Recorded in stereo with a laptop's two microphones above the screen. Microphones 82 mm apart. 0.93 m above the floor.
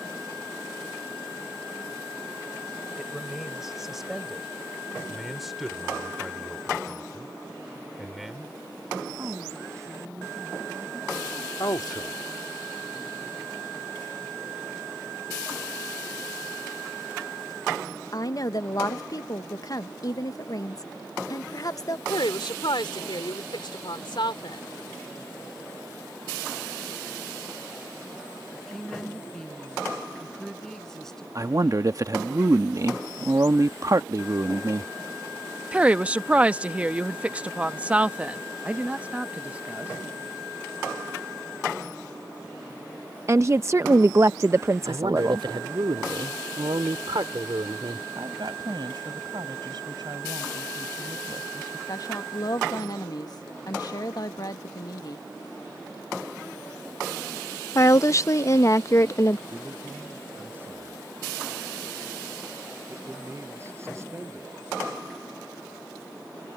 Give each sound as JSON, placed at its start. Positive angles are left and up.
{"t": 3.0, "sound": "a man speaking", "side_deg": -5}
{"t": 5.1, "sound": "a man speaking", "side_deg": -5}
{"t": 9.2, "sound": "a woman speaking", "side_deg": -40}
{"t": 11.6, "sound": "a man speaking", "side_deg": 55}
{"t": 18.1, "sound": "a woman speaking", "side_deg": 50}
{"t": 22.1, "sound": "a woman speaking", "side_deg": 75}
{"t": 28.5, "sound": "a woman speaking", "side_deg": 5}
{"t": 31.4, "sound": "a man speaking", "side_deg": -45}
{"t": 35.7, "sound": "a woman speaking", "side_deg": -15}
{"t": 38.6, "sound": "a man speaking", "side_deg": -15}
{"t": 43.3, "sound": "a woman speaking", "side_deg": -35}
{"t": 44.9, "sound": "a man speaking", "side_deg": -85}
{"t": 48.1, "sound": "a woman speaking", "side_deg": -70}
{"t": 51.9, "sound": "a woman speaking", "side_deg": 55}
{"t": 57.8, "sound": "a woman speaking", "side_deg": 40}
{"t": 59.5, "sound": "a man speaking", "side_deg": -25}
{"t": 62.9, "sound": "a man speaking", "side_deg": -35}